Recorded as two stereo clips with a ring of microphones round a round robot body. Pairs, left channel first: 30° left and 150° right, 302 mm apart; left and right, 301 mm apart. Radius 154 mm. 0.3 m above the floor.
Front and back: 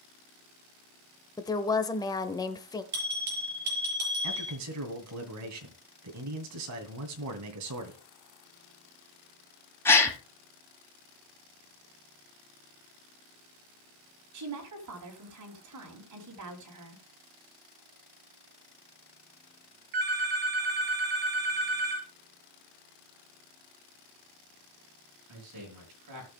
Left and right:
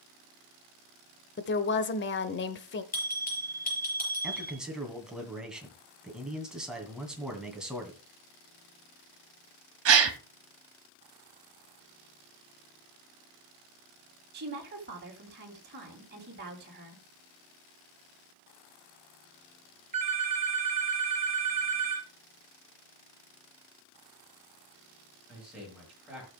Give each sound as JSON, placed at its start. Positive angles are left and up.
{"t": 1.4, "sound": "a woman speaking", "azimuth_deg": 100, "distance_m": 1.0}
{"t": 2.9, "sound": "a bell", "azimuth_deg": 155, "distance_m": 7.5}
{"t": 4.2, "sound": "a man speaking", "azimuth_deg": 180, "distance_m": 2.5}
{"t": 9.8, "sound": "a gasp", "azimuth_deg": -50, "distance_m": 1.6}
{"t": 14.3, "sound": "a woman speaking", "azimuth_deg": -140, "distance_m": 2.5}
{"t": 19.9, "sound": "a phone ringing", "azimuth_deg": -155, "distance_m": 4.5}
{"t": 25.3, "sound": "a man speaking", "azimuth_deg": -175, "distance_m": 7.5}